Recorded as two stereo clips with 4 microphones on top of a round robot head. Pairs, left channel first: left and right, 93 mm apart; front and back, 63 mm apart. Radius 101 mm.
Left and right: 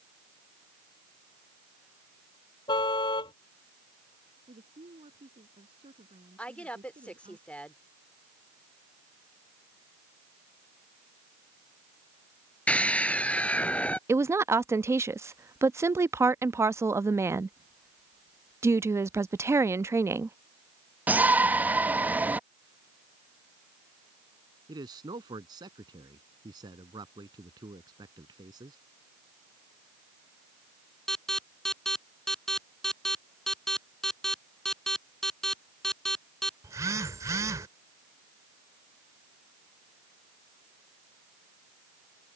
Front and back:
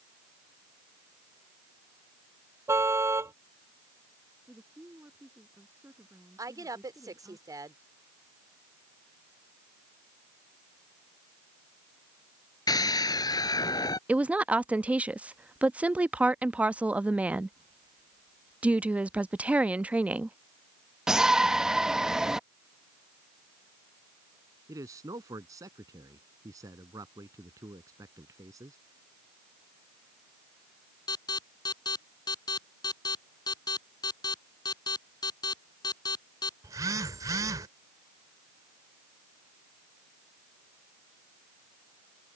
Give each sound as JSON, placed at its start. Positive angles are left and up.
{"t": 2.7, "sound": "a car horn", "azimuth_deg": 135}
{"t": 4.5, "sound": "a woman speaking", "azimuth_deg": -115}
{"t": 6.4, "sound": "a woman speaking", "azimuth_deg": 165}
{"t": 12.7, "sound": "a scream", "azimuth_deg": 15}
{"t": 14.1, "sound": "a woman speaking", "azimuth_deg": -125}
{"t": 21.1, "sound": "a shout", "azimuth_deg": -115}
{"t": 24.7, "sound": "a man speaking", "azimuth_deg": -140}
{"t": 31.1, "sound": "an alarm", "azimuth_deg": 5}
{"t": 36.6, "sound": "a phone buzzing", "azimuth_deg": -145}